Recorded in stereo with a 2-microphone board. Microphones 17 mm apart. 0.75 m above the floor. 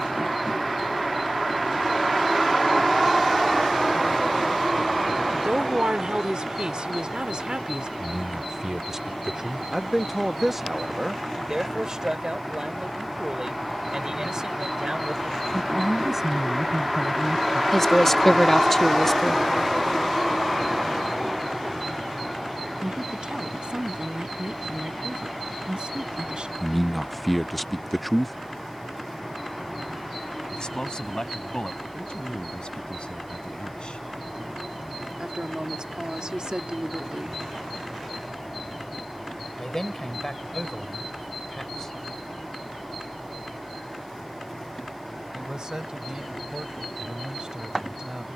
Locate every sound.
5.3 s a woman speaking: 75° right (ahead or behind)
8.0 s a man speaking: 30° right (ahead or behind)
9.7 s a man speaking: 20° right (ahead or behind)
11.4 s a man speaking: 40° right (ahead or behind)
15.5 s a woman speaking: 20° right (ahead or behind)
17.7 s a woman speaking: 15° left (ahead or behind)
22.8 s a woman speaking: 70° right (ahead or behind)
26.6 s a man speaking: 5° left (ahead or behind)
30.5 s a man speaking: 55° left (ahead or behind)
31.9 s a man speaking: 70° left (ahead or behind)
35.2 s a woman speaking: 60° right (ahead or behind)
39.6 s a man speaking: 30° left (ahead or behind)
45.3 s a man speaking: 50° right (ahead or behind)